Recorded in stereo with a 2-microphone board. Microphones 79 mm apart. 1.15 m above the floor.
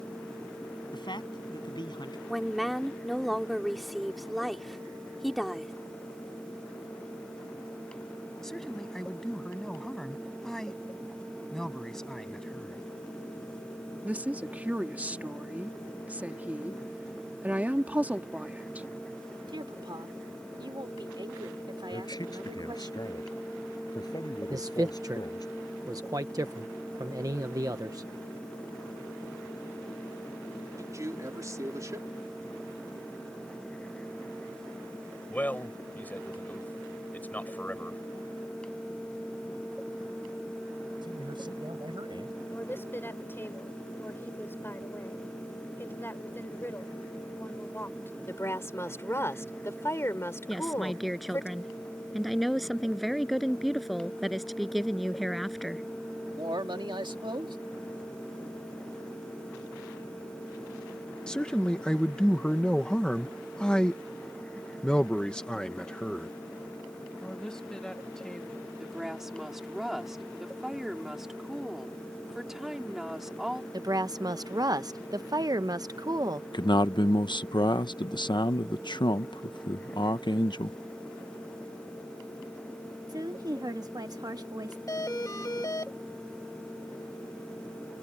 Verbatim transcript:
The fact that the bee hunter... When man no longer receives life, he dies. Certainly I would do her no harm. I... Milbury's eyeing at her. This is a curious story, said he, and I am puzzled by it. Dear Papa, you won't be angry if I ask you a question. This fifth trip was quite different from any of the others. Did you ever sail the ship? Well, he said with an oath, it's not forever. Did you sit down by her end? Or this bit at the table, or he was tied away. If that within the riddle, one will walk. The grass must rust, the fire must cool. Yes, my dear children, and I know something very good and beautiful that is to be given you hereafter. More money, I suppose? Certainly I would do her no harm. I... Milbury's eye met her. Or this bit at the table. The grass must rust, the fire must cool, for time gnaws all... The grass must rust, the fire must cool. Could not have been more surprised at the sound of the trump of the archangel. Soon he heard his wife's harsh voice.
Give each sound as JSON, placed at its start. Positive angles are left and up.
{"t": 0.9, "sound": "a man speaking", "side_deg": 70}
{"t": 2.3, "sound": "a woman speaking", "side_deg": 0}
{"t": 8.4, "sound": "a man speaking", "side_deg": 10}
{"t": 14.0, "sound": "a woman speaking", "side_deg": -20}
{"t": 19.5, "sound": "a woman speaking", "side_deg": -80}
{"t": 21.9, "sound": "a man speaking", "side_deg": 55}
{"t": 24.5, "sound": "a man speaking", "side_deg": -50}
{"t": 30.7, "sound": "a man speaking", "side_deg": -45}
{"t": 35.3, "sound": "a man speaking", "side_deg": 20}
{"t": 41.0, "sound": "a man speaking", "side_deg": -80}
{"t": 42.5, "sound": "a woman speaking", "side_deg": 30}
{"t": 48.3, "sound": "a woman speaking", "side_deg": 35}
{"t": 50.5, "sound": "a woman speaking", "side_deg": 0}
{"t": 56.4, "sound": "a man speaking", "side_deg": -85}
{"t": 61.3, "sound": "a man speaking", "side_deg": 10}
{"t": 67.2, "sound": "a woman speaking", "side_deg": 10}
{"t": 68.8, "sound": "a woman speaking", "side_deg": -5}
{"t": 73.7, "sound": "a woman speaking", "side_deg": -55}
{"t": 76.5, "sound": "a man speaking", "side_deg": 75}
{"t": 83.1, "sound": "a woman speaking", "side_deg": -55}
{"t": 84.9, "sound": "a doorbell", "side_deg": 45}